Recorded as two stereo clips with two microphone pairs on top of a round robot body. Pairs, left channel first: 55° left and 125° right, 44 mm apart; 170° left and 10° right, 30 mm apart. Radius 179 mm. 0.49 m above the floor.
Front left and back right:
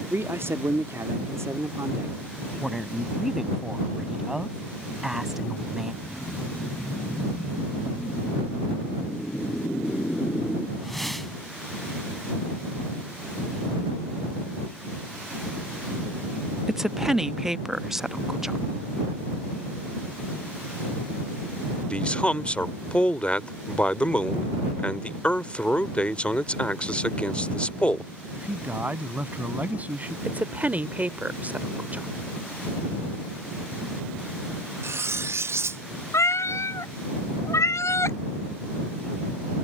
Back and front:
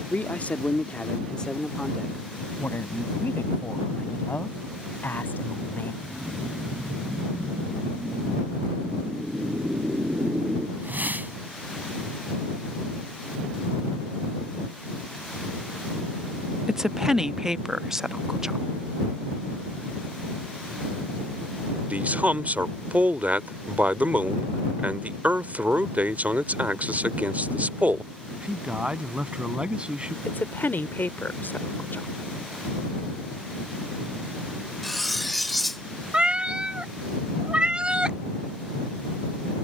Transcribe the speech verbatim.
Three, I said wind the cabin, and seven upon deck. What are you breathing for, Rita? Asked an old man. It's a penny paper, said Uncle John. These humps are pulled at by the moon, and the earth rotates on its axis against this pull. He died and left her a legacy. She... It's a penny paper, said Uncle John.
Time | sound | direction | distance
0.1 | a man speaking | 160° right | ?
2.6 | a woman speaking | 155° left | ?
6.0 | a whoosh | 5° right | ?
10.8 | a whoosh | 30° right | ?
16.7 | a woman speaking | 25° right | ?
21.9 | a man speaking | straight ahead | ?
28.4 | a man speaking | 65° right | ?
30.2 | a woman speaking | straight behind | ?
34.8 | cutlery clinking | 100° right | ?
36.1 | a cat meowing | 50° left | ?